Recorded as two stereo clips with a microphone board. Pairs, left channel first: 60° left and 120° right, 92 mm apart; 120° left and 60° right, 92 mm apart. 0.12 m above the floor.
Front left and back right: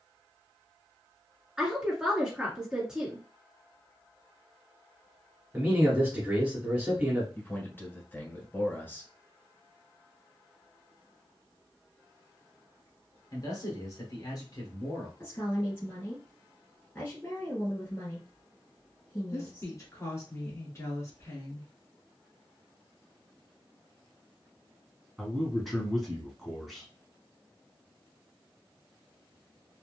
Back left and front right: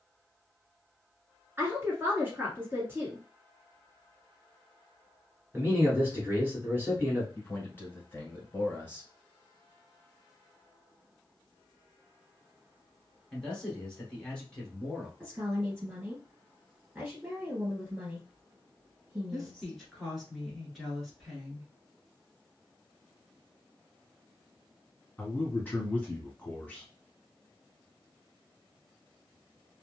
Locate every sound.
1.6 s a woman speaking: 45° right, 1.5 m
5.5 s a man speaking: 85° right, 1.8 m
7.3 s a man speaking: 95° left, 1.1 m
13.3 s a man speaking: 45° left, 1.8 m
15.2 s a woman speaking: 15° left, 2 m
19.3 s a woman speaking: 35° left, 1.5 m
25.2 s a man speaking: 150° left, 1.6 m